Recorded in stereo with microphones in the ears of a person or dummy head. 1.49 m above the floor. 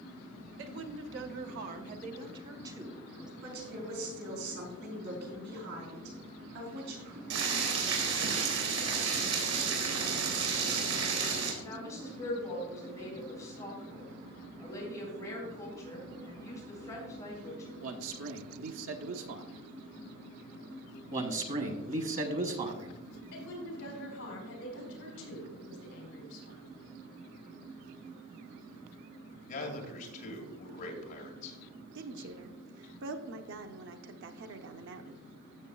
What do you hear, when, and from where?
0.6 s a woman speaking: 80° right, 1.2 m; by 3.3 s 5° right (ahead or behind), 1.2 m
3.4 s a woman speaking: 60° right (ahead or behind), 4 m
7.3 s boiling: 85° right, 2.5 m
11.6 s a woman speaking: 15° left (ahead or behind), 4.5 m
17.8 s a man speaking: 85° right, 1.0 m
21.1 s a man speaking: 35° right (ahead or behind), 1.0 m
23.3 s a woman speaking: 70° left (ahead or behind), 4 m
29.5 s a man speaking: 45° left (ahead or behind), 2 m
31.9 s a woman speaking: 65° right (ahead or behind), 0.8 m